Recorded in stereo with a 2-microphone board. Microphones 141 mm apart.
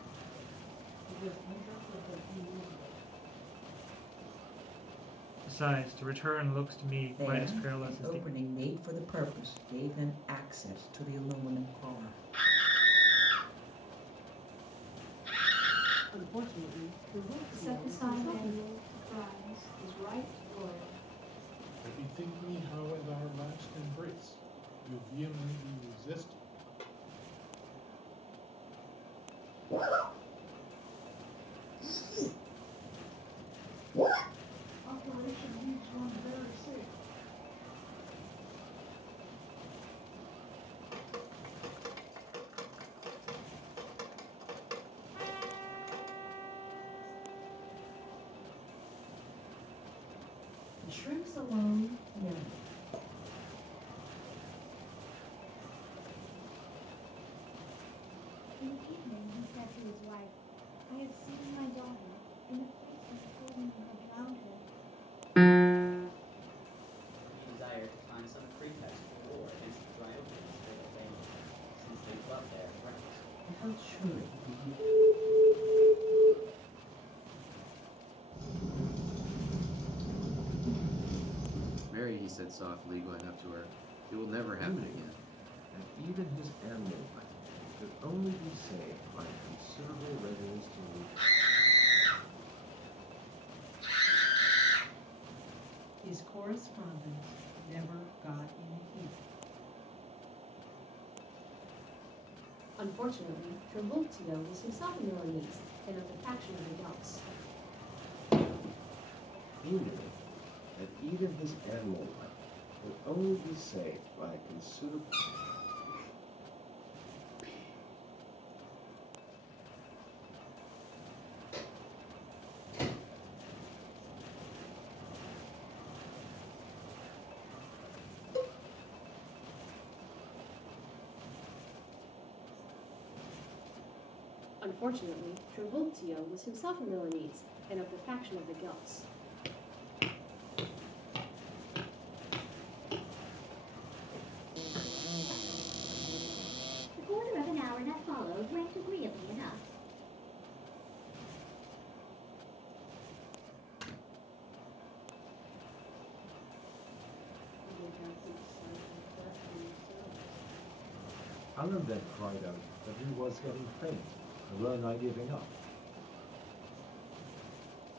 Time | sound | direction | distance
1.1 | a man speaking | 5° right (ahead or behind) | 7 m
5.5 | a man speaking | 10° right (ahead or behind) | 1.2 m
7.2 | a woman speaking | 25° right (ahead or behind) | 2 m
12.3 | a scream | 10° left (ahead or behind) | 3.5 m
16.1 | a woman speaking | 25° left (ahead or behind) | 4.5 m
17.5 | a woman speaking | 5° right (ahead or behind) | 6 m
21.8 | a man speaking | centre (ahead or behind) | 3.5 m
26.8 | a snare drum | 50° left (ahead or behind) | 1.3 m
29.7 | a zipper | 35° left (ahead or behind) | 1.7 m
34.8 | a woman speaking | 25° left (ahead or behind) | 3.5 m
40.9 | dripping | 25° right (ahead or behind) | 1.8 m
45.1 | a trumpet | 20° left (ahead or behind) | 5.5 m
50.8 | a woman speaking | centre (ahead or behind) | 7 m
52.9 | a clink | 45° left (ahead or behind) | 1.2 m
58.6 | a woman speaking | 60° left (ahead or behind) | 2.5 m
65.4 | a piano | centre (ahead or behind) | 0.8 m
67.2 | a man speaking | 30° left (ahead or behind) | 6.5 m
73.5 | a woman speaking | 5° right (ahead or behind) | 5.5 m
74.8 | an alarm | 15° right (ahead or behind) | 1.1 m
78.3 | a crack | 10° left (ahead or behind) | 6 m
81.9 | a man speaking | 25° right (ahead or behind) | 1.4 m
84.6 | a man speaking | 10° right (ahead or behind) | 1.1 m
91.2 | a scream | 40° left (ahead or behind) | 5.5 m
96.0 | a woman speaking | 10° right (ahead or behind) | 4.5 m
102.8 | a woman speaking | centre (ahead or behind) | 4.5 m
108.3 | hammering | 5° left (ahead or behind) | 1.1 m
109.6 | a man speaking | 60° left (ahead or behind) | 2.5 m
115.1 | a cat meowing | 40° left (ahead or behind) | 2.5 m
117.4 | whispering | 10° left (ahead or behind) | 6 m
121.5 | a microwave | 20° left (ahead or behind) | 5 m
128.3 | a cowbell | 25° left (ahead or behind) | 0.9 m
134.6 | a woman speaking | 5° right (ahead or behind) | 3.5 m
139.4 | footsteps | 70° left (ahead or behind) | 1.4 m
144.6 | a cupboard door | 35° right (ahead or behind) | 0.6 m
147.0 | a woman speaking | 15° right (ahead or behind) | 4 m
153.8 | snoring | centre (ahead or behind) | 2.5 m
157.7 | a woman speaking | 50° left (ahead or behind) | 4 m
161.6 | a man speaking | centre (ahead or behind) | 1.4 m